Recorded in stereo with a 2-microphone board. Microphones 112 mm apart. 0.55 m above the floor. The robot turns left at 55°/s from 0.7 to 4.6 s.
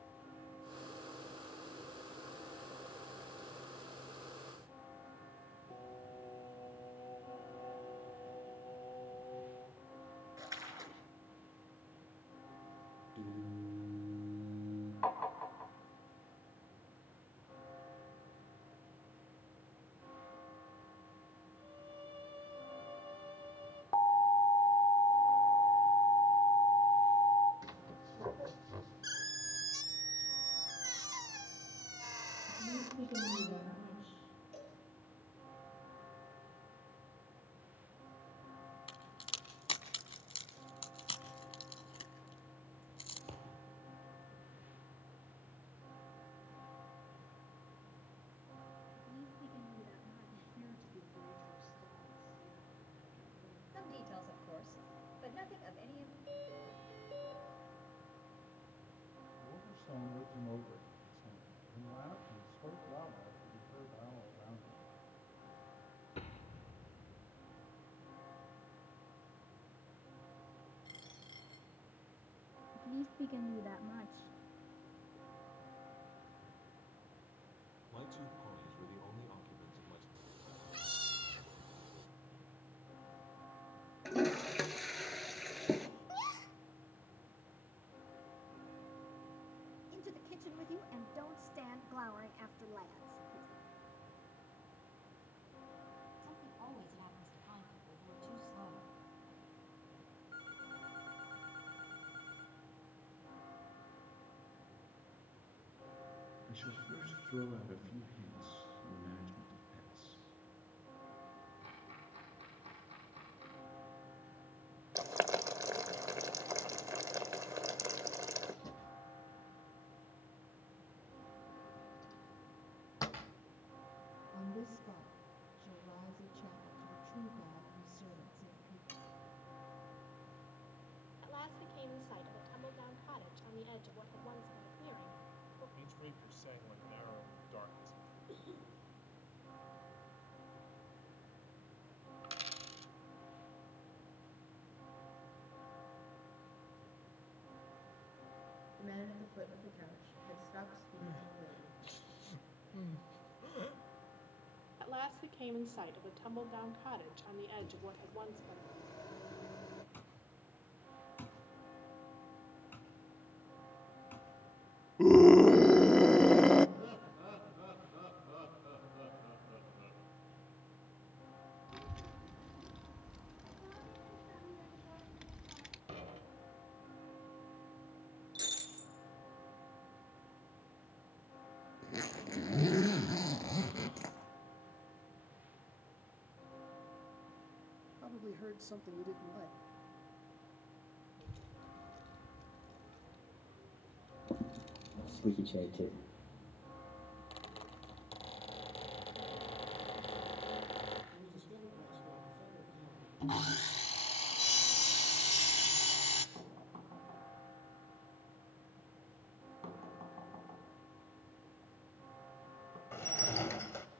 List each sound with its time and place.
5.7 s singing: 40° left (ahead or behind), 4 m
10.4 s a splash: 30° right (ahead or behind), 5 m
13.2 s singing: 65° right (ahead or behind), 9.5 m
15.0 s tapping: 15° left (ahead or behind), 3.5 m
21.6 s a violin: 50° right (ahead or behind), 2 m
23.9 s an alarm: 45° left (ahead or behind), 1.5 m
27.6 s a squeak: 35° right (ahead or behind), 0.8 m
32.5 s a woman speaking: 70° right (ahead or behind), 8.5 m
34.5 s a cowbell: 70° right (ahead or behind), 9.5 m
38.9 s a crack: 60° left (ahead or behind), 2.0 m
43.3 s a thud: 85° right, 3 m
49.0 s a woman speaking: 15° left (ahead or behind), 7.5 m
50.3 s a woman speaking: 10° right (ahead or behind), 8 m
53.7 s a woman speaking: 10° left (ahead or behind), 2.5 m
56.3 s a doorbell: 70° right (ahead or behind), 4 m
59.4 s a man speaking: 30° left (ahead or behind), 3.5 m
66.2 s an explosion: 80° left, 0.6 m
70.8 s a dropped coin: 40° left (ahead or behind), 2.5 m
72.8 s a woman speaking: 25° right (ahead or behind), 0.7 m
77.9 s a man speaking: 60° left (ahead or behind), 1.9 m
80.2 s a cat meowing: 50° right (ahead or behind), 0.8 m
84.0 s a toilet flushing: centre (ahead or behind), 1.9 m
86.1 s a gasp: 35° left (ahead or behind), 0.6 m
89.9 s a woman speaking: 25° right (ahead or behind), 1.1 m
96.2 s a woman speaking: 50° right (ahead or behind), 5 m
100.3 s a phone ringing: 50° right (ahead or behind), 3 m
106.5 s a man speaking: 5° right (ahead or behind), 7 m
111.6 s ticking: 70° right (ahead or behind), 10 m
115.0 s boiling: 30° right (ahead or behind), 1.4 m
118.6 s a drawer: 30° left (ahead or behind), 5.5 m
124.3 s a woman speaking: 55° left (ahead or behind), 4.5 m
128.9 s sawing: 20° left (ahead or behind), 2 m
131.2 s a woman speaking: 50° left (ahead or behind), 2.5 m
135.8 s a man speaking: 70° left (ahead or behind), 2 m
138.3 s a cough: 65° right (ahead or behind), 7.5 m
142.2 s a dropped coin: 65° right (ahead or behind), 0.6 m
148.8 s a woman speaking: 35° right (ahead or behind), 7 m
151.0 s crying: 60° left (ahead or behind), 0.8 m
154.8 s a woman speaking: 55° right (ahead or behind), 1.6 m
157.6 s a microwave: 40° left (ahead or behind), 1.7 m
159.9 s an alarm clock: 15° left (ahead or behind), 3 m
165.0 s a scream: 5° left (ahead or behind), 0.8 m
166.8 s laughter: 45° right (ahead or behind), 7 m
171.7 s a child speaking: 10° right (ahead or behind), 0.8 m
175.9 s dishes clattering: 75° right (ahead or behind), 1.6 m
178.3 s breaking glass: 40° right (ahead or behind), 3 m
181.8 s a zipper: 30° left (ahead or behind), 1.9 m
188.0 s a man speaking: 25° right (ahead or behind), 1.0 m
191.2 s a child speaking: 65° right (ahead or behind), 1.7 m
194.3 s a squeak: 65° left (ahead or behind), 3 m
201.1 s a man speaking: 70° right (ahead or behind), 9 m
203.2 s sawing: 75° left (ahead or behind), 1.1 m
206.3 s knocking: 75° right (ahead or behind), 4.5 m
212.9 s dishes clattering: 25° left (ahead or behind), 1.8 m